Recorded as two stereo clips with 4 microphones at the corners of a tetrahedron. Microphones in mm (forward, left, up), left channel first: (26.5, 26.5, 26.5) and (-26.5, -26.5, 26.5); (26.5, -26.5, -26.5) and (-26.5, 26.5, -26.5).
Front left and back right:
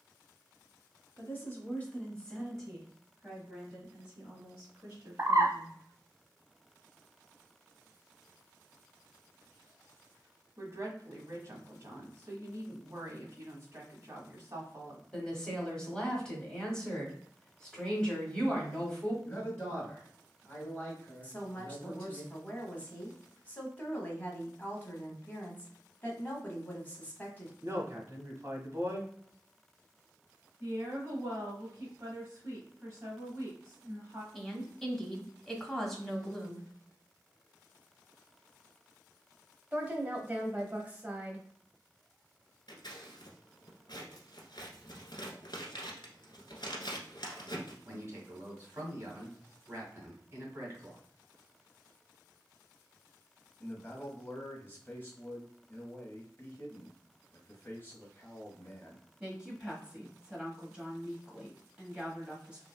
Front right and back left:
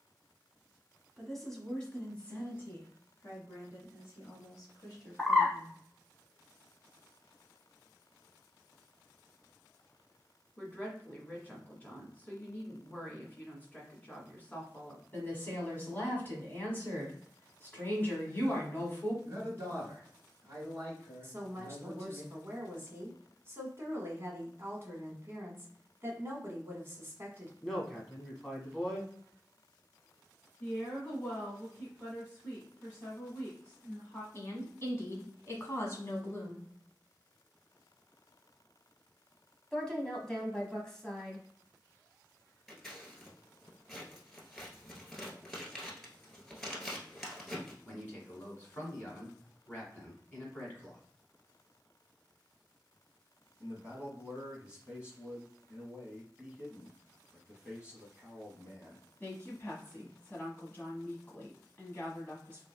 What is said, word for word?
But this is worse than insanity, cried Brandon as he almost pushed her from him. We're dreadfully rich, Uncle John, so you needn't worry if you don't strike a job yourself all up. Then the sailors laughed and answered, Stranger, you are no fool. You have a daughter. I like her. So much the worse for wear was he. So thoroughly had he altered in appearance that nobody would have suspected. No, Captain, replied the boy. The air of a well will keep butter sweet for several weeks in the hot... And, indeed, it caused no gloom. Thornton knelt down by Buck's side. When you take the loaves from the oven, wrap them in a breadcloth. In the battle blur, his face would, in a way, be hidden, like the face of a cowled man. Thank you, Patsy, said Uncle John meekly, and gathered up his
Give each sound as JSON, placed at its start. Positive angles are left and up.
{"t": 1.2, "sound": "a woman speaking", "azimuth_deg": 45, "distance_m": 1.3}
{"t": 5.2, "sound": "a bird", "azimuth_deg": -120, "distance_m": 0.8}
{"t": 10.6, "sound": "a woman speaking", "azimuth_deg": -100, "distance_m": 1.3}
{"t": 15.1, "sound": "a woman speaking", "azimuth_deg": -25, "distance_m": 1.5}
{"t": 19.2, "sound": "a man speaking", "azimuth_deg": 95, "distance_m": 1.6}
{"t": 21.2, "sound": "a woman speaking", "azimuth_deg": 100, "distance_m": 1.3}
{"t": 27.6, "sound": "a man speaking", "azimuth_deg": -125, "distance_m": 1.2}
{"t": 30.6, "sound": "a woman speaking", "azimuth_deg": -110, "distance_m": 1.2}
{"t": 34.3, "sound": "a woman speaking", "azimuth_deg": -45, "distance_m": 1.1}
{"t": 39.7, "sound": "a woman speaking", "azimuth_deg": -110, "distance_m": 1.0}
{"t": 42.7, "sound": "scissors", "azimuth_deg": 40, "distance_m": 1.2}
{"t": 47.9, "sound": "a man speaking", "azimuth_deg": -95, "distance_m": 1.9}
{"t": 53.6, "sound": "a man speaking", "azimuth_deg": 80, "distance_m": 1.1}
{"t": 59.2, "sound": "a woman speaking", "azimuth_deg": -75, "distance_m": 1.3}